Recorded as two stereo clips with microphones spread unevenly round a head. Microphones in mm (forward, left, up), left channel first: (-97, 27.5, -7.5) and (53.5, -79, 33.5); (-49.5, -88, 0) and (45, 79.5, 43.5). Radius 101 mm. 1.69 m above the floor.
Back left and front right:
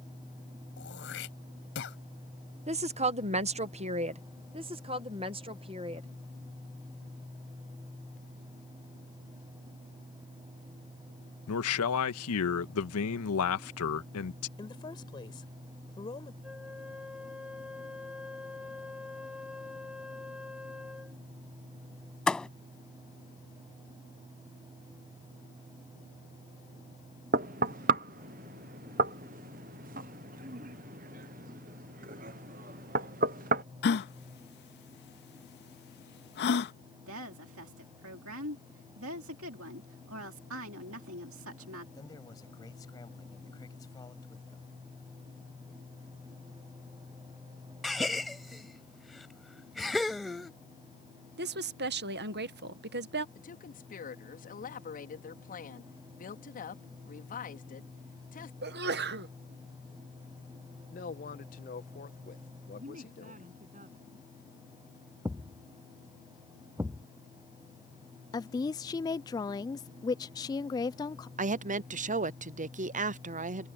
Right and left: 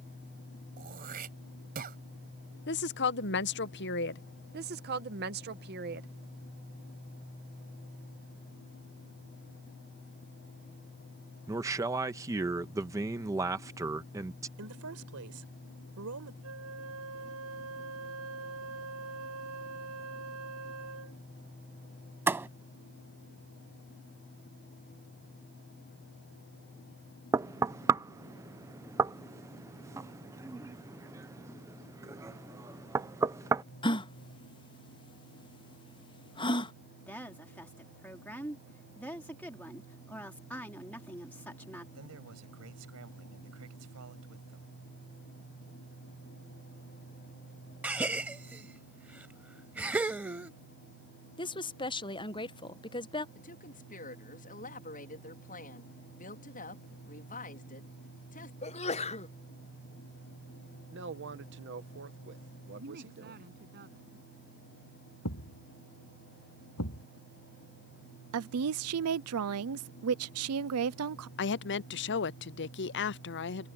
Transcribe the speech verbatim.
This is called the menstrual period. This is called the menstrual period. Nor shall I hear the vain laughter and... In the first place, the Roman... There's a good one, or else I know nothing of such math. Then there was a great scrambling, and the crickets frolicked with them. This was specially ungrateful, because Beth... The two conspirators elaborated their plan, built it up, revised it, tested... Nell wanted to know forthwith, what was he doing? Of these she made drawings, which she engraved on... I had meant to show it to Dickie after I had...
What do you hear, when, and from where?
0.8 s throat clearing: 105° left
2.7 s a woman speaking: 80° right
4.5 s a woman speaking: 25° left
11.5 s a man speaking: 130° left
14.6 s a woman speaking: 75° left
16.4 s a flute: 50° left
22.3 s a thud: 35° left
27.3 s knocking: 5° right
33.8 s a gasp: 170° left
37.1 s a woman speaking: 35° right
42.0 s a man speaking: 70° left
47.8 s a gasp: 25° left
51.4 s a woman speaking: 50° right
53.4 s a woman speaking: 170° right
58.6 s a sneeze: 55° right
60.9 s a man speaking: 95° left
62.8 s a woman speaking: 20° left
65.2 s a thud: 105° right
68.3 s a woman speaking: 70° left
71.4 s a woman speaking: 85° right